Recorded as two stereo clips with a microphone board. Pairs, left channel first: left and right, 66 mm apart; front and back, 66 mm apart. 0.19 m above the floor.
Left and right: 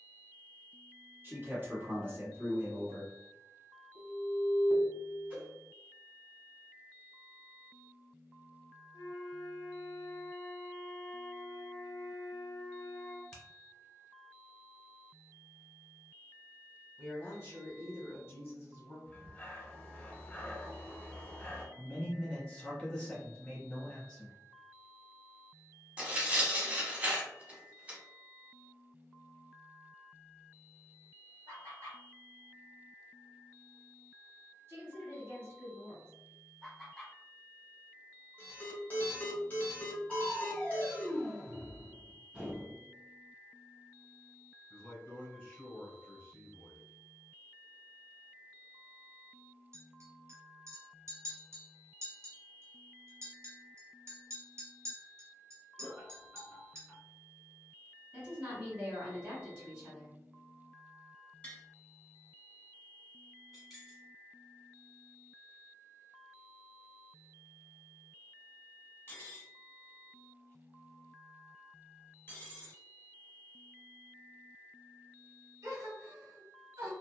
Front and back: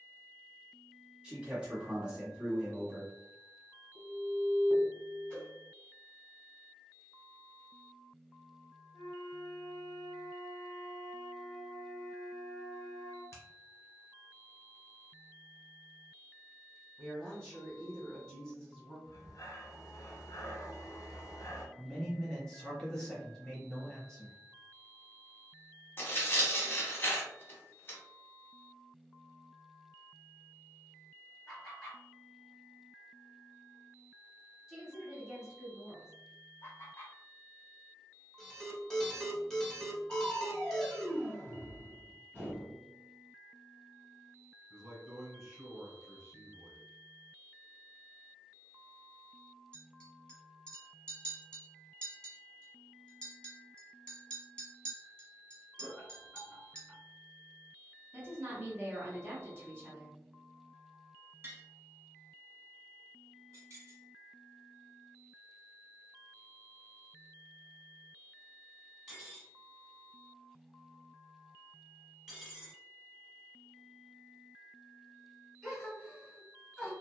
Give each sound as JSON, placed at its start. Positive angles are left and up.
{"t": 1.2, "sound": "a man speaking", "azimuth_deg": -120, "distance_m": 1.4}
{"t": 4.0, "sound": "an alarm", "azimuth_deg": 110, "distance_m": 1.3}
{"t": 5.3, "sound": "a whoosh", "azimuth_deg": -55, "distance_m": 1.7}
{"t": 8.9, "sound": "a flute", "azimuth_deg": -50, "distance_m": 1.0}
{"t": 13.3, "sound": "a finger snap", "azimuth_deg": 10, "distance_m": 1.1}
{"t": 17.0, "sound": "a woman speaking", "azimuth_deg": 110, "distance_m": 1.4}
{"t": 19.1, "sound": "breathing", "azimuth_deg": 20, "distance_m": 0.6}
{"t": 21.8, "sound": "a man speaking", "azimuth_deg": 60, "distance_m": 1.1}
{"t": 26.0, "sound": "tearing paper", "azimuth_deg": -30, "distance_m": 0.9}
{"t": 31.5, "sound": "laughter", "azimuth_deg": -70, "distance_m": 1.9}
{"t": 34.7, "sound": "a woman speaking", "azimuth_deg": -100, "distance_m": 1.5}
{"t": 36.6, "sound": "laughter", "azimuth_deg": 0, "distance_m": 1.3}
{"t": 38.4, "sound": "an alarm", "azimuth_deg": 85, "distance_m": 0.7}
{"t": 40.1, "sound": "crushing", "azimuth_deg": -15, "distance_m": 1.6}
{"t": 44.7, "sound": "a man speaking", "azimuth_deg": 140, "distance_m": 1.3}
{"t": 49.7, "sound": "a clink", "azimuth_deg": -70, "distance_m": 1.0}
{"t": 55.8, "sound": "laughter", "azimuth_deg": -170, "distance_m": 1.9}
{"t": 58.1, "sound": "a woman speaking", "azimuth_deg": -145, "distance_m": 1.9}
{"t": 61.4, "sound": "tapping", "azimuth_deg": 150, "distance_m": 0.7}
{"t": 63.5, "sound": "keys jangling", "azimuth_deg": -175, "distance_m": 1.3}
{"t": 69.1, "sound": "cutlery clinking", "azimuth_deg": 100, "distance_m": 0.8}
{"t": 75.6, "sound": "a gasp", "azimuth_deg": -90, "distance_m": 1.8}